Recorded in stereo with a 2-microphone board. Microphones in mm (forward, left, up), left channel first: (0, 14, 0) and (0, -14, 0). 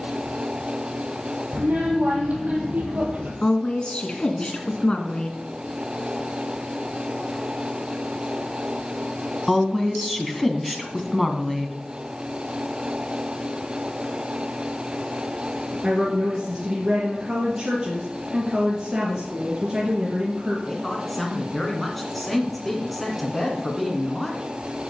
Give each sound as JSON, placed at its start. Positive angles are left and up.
{"t": 1.5, "sound": "a child speaking", "side_deg": -55, "distance_m": 5.5}
{"t": 3.4, "sound": "a woman speaking", "side_deg": 35, "distance_m": 1.8}
{"t": 9.5, "sound": "a woman speaking", "side_deg": 0, "distance_m": 1.2}
{"t": 15.8, "sound": "a woman speaking", "side_deg": -40, "distance_m": 3.0}
{"t": 20.7, "sound": "a woman speaking", "side_deg": 5, "distance_m": 1.8}